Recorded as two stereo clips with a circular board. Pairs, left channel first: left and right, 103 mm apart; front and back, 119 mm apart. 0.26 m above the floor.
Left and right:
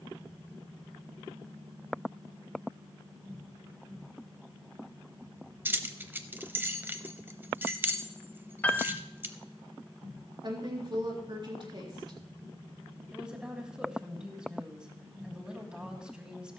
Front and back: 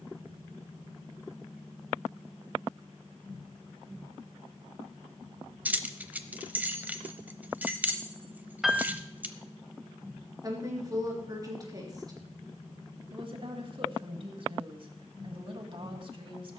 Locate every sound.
5.7 s keys jangling: 125° right, 0.7 m
8.6 s a piano: 100° left, 1.4 m
10.4 s a woman speaking: 125° right, 4 m
13.1 s a woman speaking: 170° right, 2 m